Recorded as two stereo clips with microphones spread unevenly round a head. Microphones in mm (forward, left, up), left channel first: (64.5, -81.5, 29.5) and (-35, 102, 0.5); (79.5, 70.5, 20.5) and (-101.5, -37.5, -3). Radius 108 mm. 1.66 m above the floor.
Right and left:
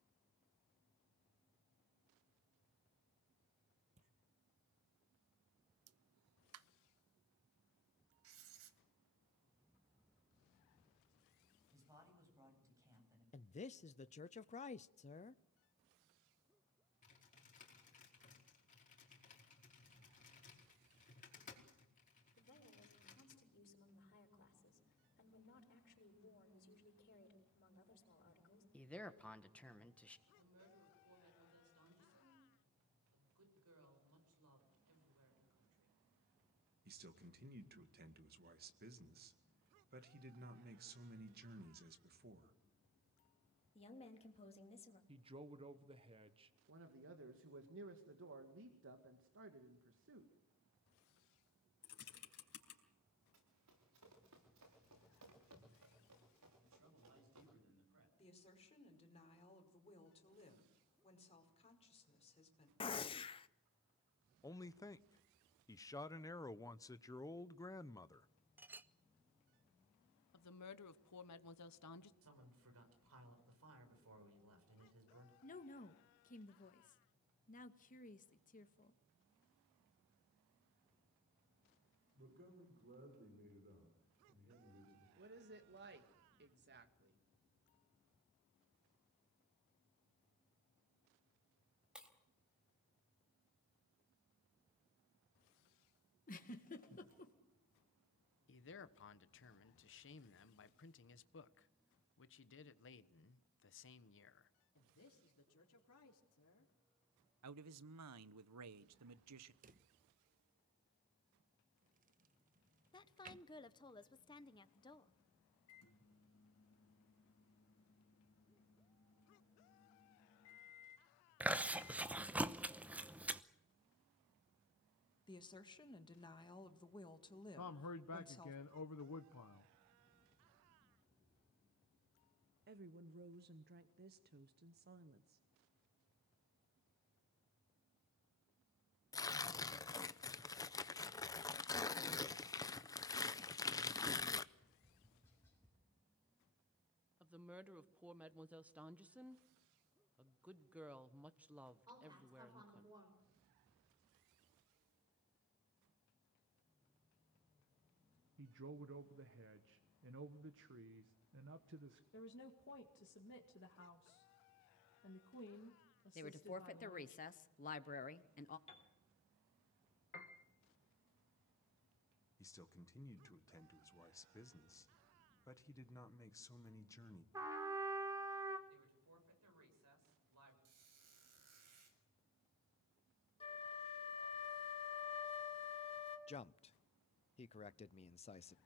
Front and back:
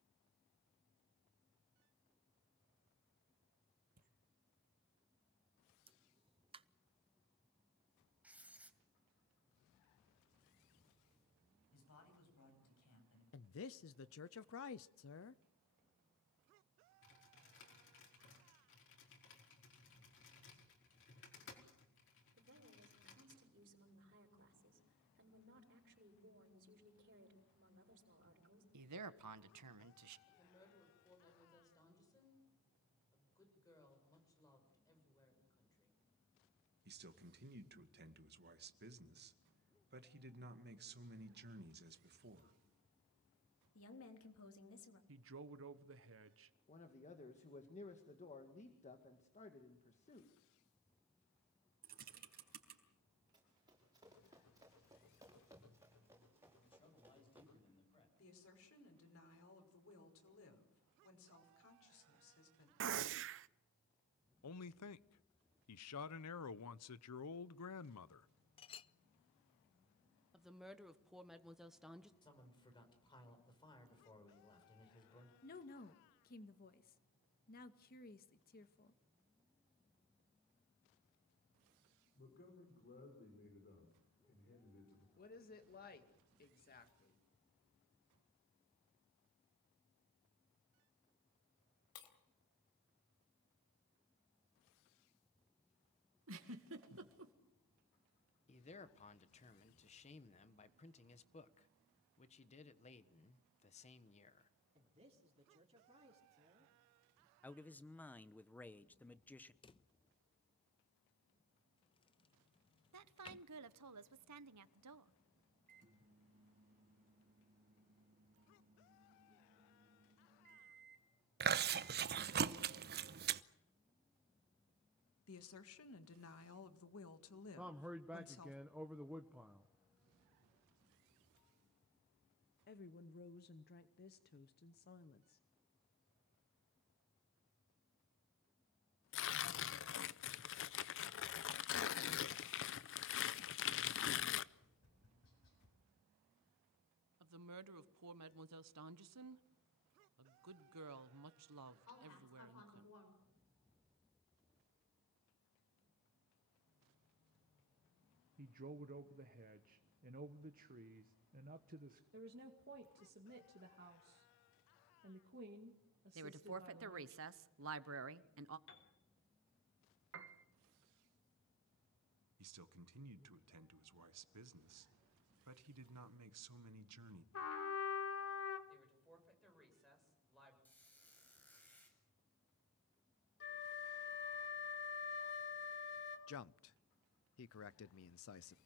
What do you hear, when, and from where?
4.0 s footsteps: 170° left, 2 m
5.9 s a pop: 145° left, 0.6 m
8.2 s writing: 125° left, 2 m
11.7 s a man speaking: 40° left, 9.5 m
13.3 s a man speaking: 5° right, 0.6 m
17.0 s typing on a keyboard: 5° right, 5 m
22.4 s a woman speaking: 100° right, 5 m
28.7 s a man speaking: 145° right, 1.4 m
30.3 s a woman speaking: 105° left, 6.5 m
36.9 s a man speaking: 170° left, 2 m
43.8 s a woman speaking: straight ahead, 3.5 m
45.1 s a man speaking: 175° right, 1.5 m
46.7 s a man speaking: 90° left, 2 m
51.8 s typing on a keyboard: 100° right, 4 m
53.3 s running footsteps: 140° left, 9 m; by 57.5 s 130° left, 13.5 m
56.6 s a man speaking: 95° left, 10 m
58.2 s a woman speaking: straight ahead, 5.5 m
62.8 s a gunshot: 120° right, 0.6 m
64.4 s a man speaking: 10° left, 0.9 m
68.6 s a clink: 30° left, 0.5 m
70.3 s a woman speaking: 60° right, 1.3 m
72.2 s a man speaking: 100° left, 5.5 m
75.4 s a woman speaking: 15° right, 1.5 m
82.2 s a man speaking: 75° left, 5.5 m
85.2 s a woman speaking: 80° left, 2.5 m
92.0 s breaking glass: 30° left, 3.5 m
96.3 s a giggle: 115° right, 2 m
98.5 s a man speaking: 30° right, 1.3 m
104.8 s a man speaking: 85° right, 3.5 m
107.4 s a man speaking: 110° left, 1.0 m
109.6 s a drawer: 75° left, 0.9 m
112.9 s a woman speaking: 130° right, 1.0 m
115.7 s a microwave: 90° right, 3 m
121.4 s chewing: 150° right, 0.7 m
125.3 s a woman speaking: 5° left, 1.9 m
127.6 s a man speaking: 60° right, 1.1 m
132.7 s a woman speaking: 70° left, 0.9 m
139.1 s tearing paper: 5° left, 0.7 m
144.6 s tapping: 15° left, 7.5 m
147.2 s a woman speaking: 155° right, 1.0 m
151.9 s a woman speaking: 45° left, 5.5 m
158.4 s a man speaking: 160° left, 1.1 m
162.1 s a woman speaking: 100° right, 2 m
166.2 s a woman speaking: 120° right, 1.1 m
168.7 s a piano: straight ahead, 3 m
170.1 s a piano: 115° right, 1.7 m
172.4 s a man speaking: 140° right, 1.6 m
177.3 s a trumpet: 40° left, 3.5 m
178.7 s a woman speaking: 120° left, 8 m
180.7 s a squeak: 110° left, 7.5 m
183.4 s a flute: 5° right, 2 m
186.3 s a man speaking: straight ahead, 0.5 m